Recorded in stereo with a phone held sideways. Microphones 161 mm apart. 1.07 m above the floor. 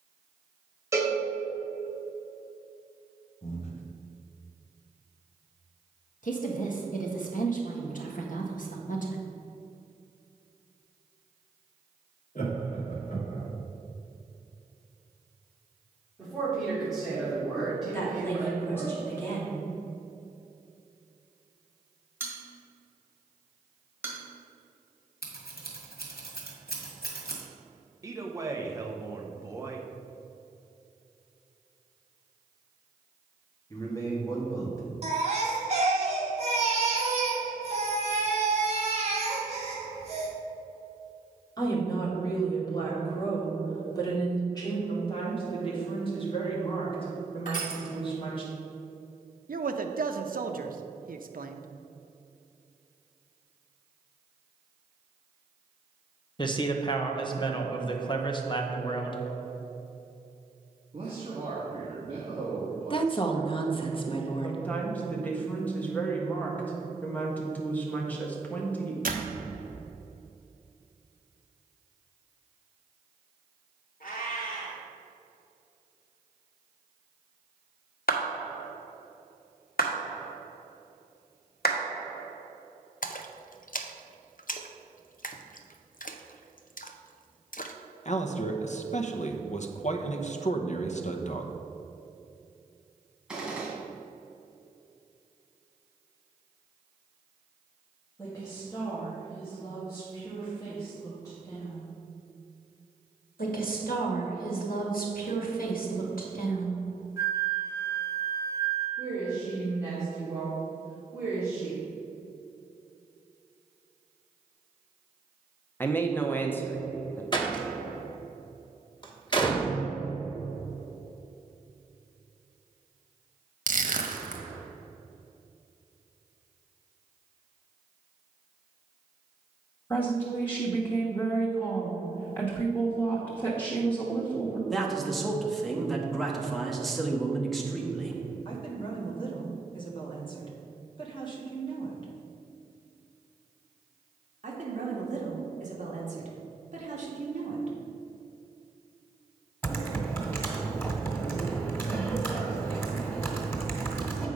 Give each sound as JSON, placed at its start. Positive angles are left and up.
{"t": 0.9, "sound": "a cowbell", "side_deg": -20, "distance_m": 2.5}
{"t": 3.4, "sound": "breathing", "side_deg": 45, "distance_m": 1.0}
{"t": 6.2, "sound": "a woman speaking", "side_deg": 60, "distance_m": 1.4}
{"t": 12.3, "sound": "laughter", "side_deg": 60, "distance_m": 3.0}
{"t": 16.2, "sound": "a man speaking", "side_deg": 0, "distance_m": 2.5}
{"t": 17.9, "sound": "a woman speaking", "side_deg": 15, "distance_m": 2.5}
{"t": 22.2, "sound": "a bell", "side_deg": -15, "distance_m": 1.7}
{"t": 25.2, "sound": "scissors", "side_deg": 85, "distance_m": 1.8}
{"t": 28.0, "sound": "a man speaking", "side_deg": -20, "distance_m": 1.0}
{"t": 33.7, "sound": "a man speaking", "side_deg": 20, "distance_m": 2.0}
{"t": 35.0, "sound": "a baby crying", "side_deg": -45, "distance_m": 1.4}
{"t": 41.6, "sound": "a woman speaking", "side_deg": 25, "distance_m": 2.5}
{"t": 44.9, "sound": "a woman speaking", "side_deg": 35, "distance_m": 2.5}
{"t": 47.5, "sound": "crushing", "side_deg": 60, "distance_m": 2.5}
{"t": 49.5, "sound": "a man speaking", "side_deg": -70, "distance_m": 0.7}
{"t": 56.4, "sound": "a man speaking", "side_deg": 30, "distance_m": 0.9}
{"t": 60.9, "sound": "a man speaking", "side_deg": -35, "distance_m": 1.6}
{"t": 62.9, "sound": "a woman speaking", "side_deg": 35, "distance_m": 0.9}
{"t": 64.4, "sound": "a woman speaking", "side_deg": 10, "distance_m": 1.4}
{"t": 69.0, "sound": "a door slam", "side_deg": -65, "distance_m": 1.1}
{"t": 74.0, "sound": "a cat meowing", "side_deg": 65, "distance_m": 2.0}
{"t": 78.1, "sound": "a clap", "side_deg": 85, "distance_m": 1.4}
{"t": 83.0, "sound": "a splash", "side_deg": 65, "distance_m": 0.5}
{"t": 88.0, "sound": "a man speaking", "side_deg": 50, "distance_m": 0.8}
{"t": 93.3, "sound": "a gunshot", "side_deg": -5, "distance_m": 1.7}
{"t": 98.2, "sound": "a woman speaking", "side_deg": 20, "distance_m": 2.0}
{"t": 103.4, "sound": "a woman speaking", "side_deg": 70, "distance_m": 2.0}
{"t": 107.2, "sound": "a flute", "side_deg": -15, "distance_m": 3.0}
{"t": 109.0, "sound": "a woman speaking", "side_deg": -15, "distance_m": 2.5}
{"t": 115.8, "sound": "a man speaking", "side_deg": 15, "distance_m": 0.8}
{"t": 117.3, "sound": "a door slam", "side_deg": 30, "distance_m": 1.2}
{"t": 123.7, "sound": "crushing", "side_deg": -60, "distance_m": 1.0}
{"t": 129.9, "sound": "a woman speaking", "side_deg": 15, "distance_m": 1.1}
{"t": 134.7, "sound": "a man speaking", "side_deg": 0, "distance_m": 1.3}
{"t": 138.4, "sound": "a woman speaking", "side_deg": 30, "distance_m": 1.7}
{"t": 144.4, "sound": "a woman speaking", "side_deg": -55, "distance_m": 1.9}
{"t": 149.6, "sound": "typing on a keyboard", "side_deg": 15, "distance_m": 1.6}